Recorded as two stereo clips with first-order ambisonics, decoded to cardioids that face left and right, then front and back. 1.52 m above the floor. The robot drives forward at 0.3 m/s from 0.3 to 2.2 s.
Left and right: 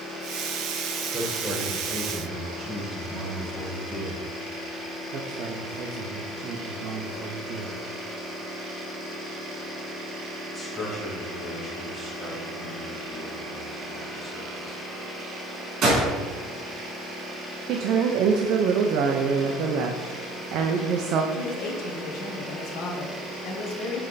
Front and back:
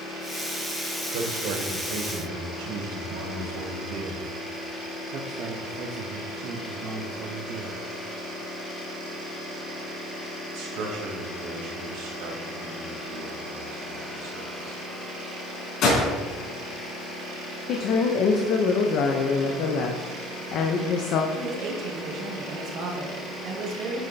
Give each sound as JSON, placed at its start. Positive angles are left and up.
{"t": 1.1, "sound": "a man speaking", "azimuth_deg": -170, "distance_m": 1.1}
{"t": 5.1, "sound": "a man speaking", "azimuth_deg": -135, "distance_m": 0.8}
{"t": 10.5, "sound": "a man speaking", "azimuth_deg": 175, "distance_m": 2.5}
{"t": 15.8, "sound": "a gunshot", "azimuth_deg": -45, "distance_m": 3.0}
{"t": 17.7, "sound": "a woman speaking", "azimuth_deg": -45, "distance_m": 0.6}
{"t": 21.3, "sound": "a woman speaking", "azimuth_deg": 130, "distance_m": 1.1}